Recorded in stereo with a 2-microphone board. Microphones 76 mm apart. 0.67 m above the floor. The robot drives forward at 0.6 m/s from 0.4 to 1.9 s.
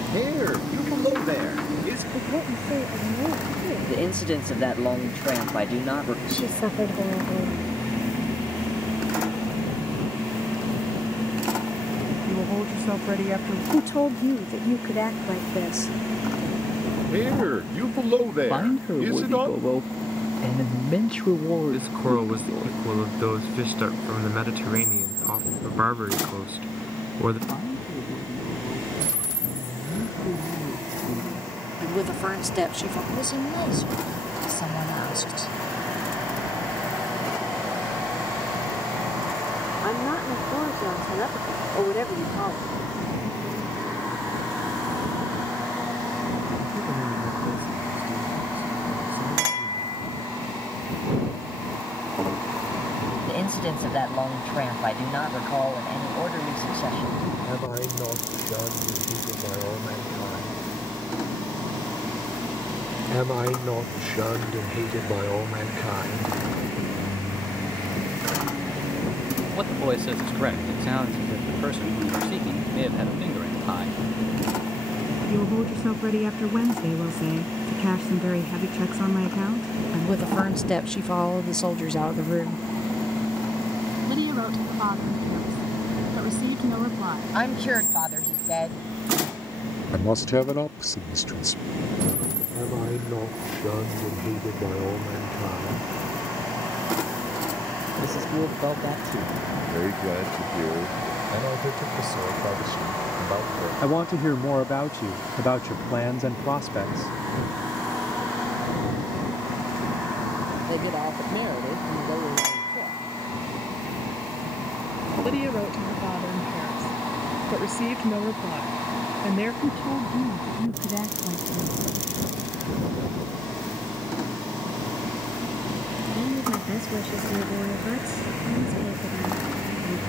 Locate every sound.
0.1 s a man speaking: 45° right (ahead or behind); by 2.0 s 30° right (ahead or behind)
2.1 s a woman speaking: 40° right (ahead or behind)
3.9 s a man speaking: 15° left (ahead or behind)
6.3 s a woman speaking: 15° left (ahead or behind)
12.3 s a woman speaking: 20° right (ahead or behind)
13.7 s a woman speaking: 35° left (ahead or behind)
17.1 s a man speaking: 20° right (ahead or behind)
18.5 s a man speaking: 15° left (ahead or behind)
21.7 s a man speaking: 20° right (ahead or behind)
27.5 s a man speaking: 45° left (ahead or behind)
31.8 s a woman speaking: centre (ahead or behind)
33.1 s a woman speaking: 75° left (ahead or behind)
39.8 s a woman speaking: 35° left (ahead or behind)
46.8 s a man speaking: 25° right (ahead or behind)
53.3 s a man speaking: 15° left (ahead or behind)
57.4 s a man speaking: 40° left (ahead or behind)
63.1 s a man speaking: 10° right (ahead or behind)
69.5 s a man speaking: 15° right (ahead or behind)
75.3 s a woman speaking: 10° right (ahead or behind)
79.9 s a woman speaking: 10° left (ahead or behind)
84.1 s a woman speaking: 65° right (ahead or behind)
87.3 s a woman speaking: 10° left (ahead or behind)
89.9 s a man speaking: 40° left (ahead or behind)
92.5 s a man speaking: 10° right (ahead or behind)
98.0 s a man speaking: 45° right (ahead or behind)
99.5 s a man speaking: 25° right (ahead or behind)
101.3 s a man speaking: 65° right (ahead or behind)
103.8 s a man speaking: 45° left (ahead or behind)
110.7 s a woman speaking: 70° right (ahead or behind)
115.2 s a woman speaking: centre (ahead or behind)
119.6 s a woman speaking: 15° left (ahead or behind)
126.2 s a woman speaking: 10° right (ahead or behind)